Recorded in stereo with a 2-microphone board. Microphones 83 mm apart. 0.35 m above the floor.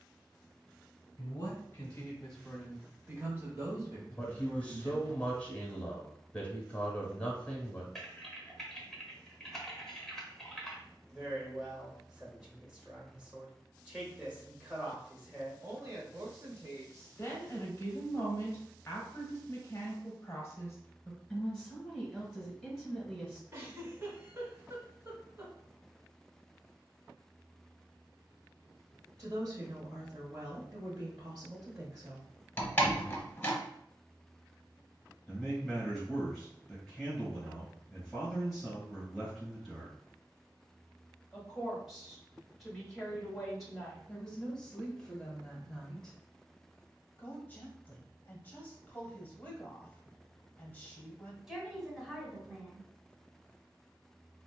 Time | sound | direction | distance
1.2 | a man speaking | 35° left (ahead or behind) | 1.1 m
4.1 | a man speaking | 20° left (ahead or behind) | 1.1 m
8.0 | typing on a keyboard | 5° left (ahead or behind) | 0.9 m
11.1 | a man speaking | 10° right (ahead or behind) | 1.2 m
15.6 | a woman speaking | 35° right (ahead or behind) | 1.1 m
17.2 | a woman speaking | 30° left (ahead or behind) | 1.4 m
21.3 | a woman speaking | centre (ahead or behind) | 1.7 m
23.5 | a giggle | 30° right (ahead or behind) | 1.4 m
29.2 | a woman speaking | 40° right (ahead or behind) | 1.1 m
32.6 | a door slam | 20° left (ahead or behind) | 0.9 m
35.3 | a man speaking | centre (ahead or behind) | 2.0 m
41.3 | a woman speaking | centre (ahead or behind) | 1.4 m
44.1 | a woman speaking | 5° left (ahead or behind) | 1.1 m
47.2 | a woman speaking | 20° left (ahead or behind) | 1.1 m
51.5 | a woman speaking | 5° right (ahead or behind) | 1.2 m